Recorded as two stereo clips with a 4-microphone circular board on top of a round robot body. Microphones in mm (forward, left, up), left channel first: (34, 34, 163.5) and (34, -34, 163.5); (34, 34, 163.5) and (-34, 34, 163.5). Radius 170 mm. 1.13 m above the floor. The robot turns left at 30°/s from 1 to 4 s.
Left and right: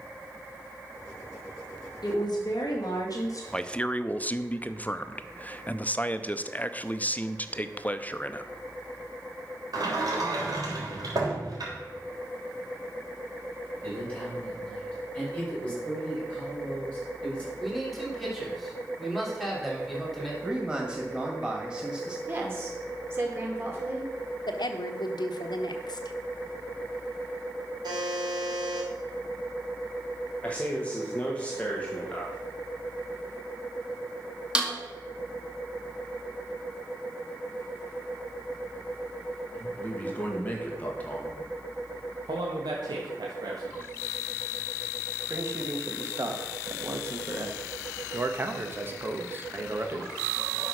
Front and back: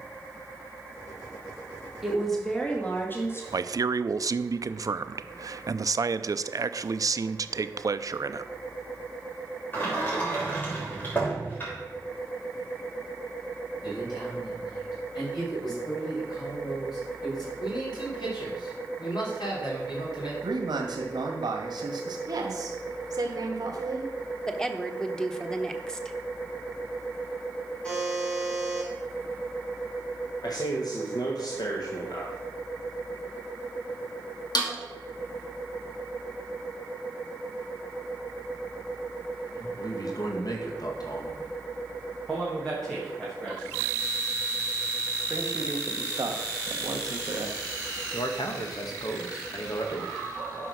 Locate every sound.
2.0 s a woman speaking: 95° left, 2 m; by 3.4 s 50° left, 2 m
3.5 s a man speaking: 170° left, 0.7 m; by 8.5 s 155° left, 0.7 m
9.7 s a sliding door: 65° right, 3.5 m
13.8 s a man speaking: 20° left, 6 m
17.6 s a man speaking: straight ahead, 4 m
20.4 s a man speaking: 170° right, 1.8 m
22.3 s a woman speaking: 145° right, 2.5 m
24.5 s a woman speaking: 80° left, 1.1 m
27.8 s a buzzer: 75° right, 2 m
30.4 s a man speaking: 20° left, 1.8 m
34.5 s a snare drum: 10° right, 2.5 m
39.5 s a man speaking: 25° left, 2 m
42.3 s a man speaking: 85° right, 1.6 m
45.3 s a man speaking: 140° right, 1.5 m
48.1 s a man speaking: 30° right, 1.4 m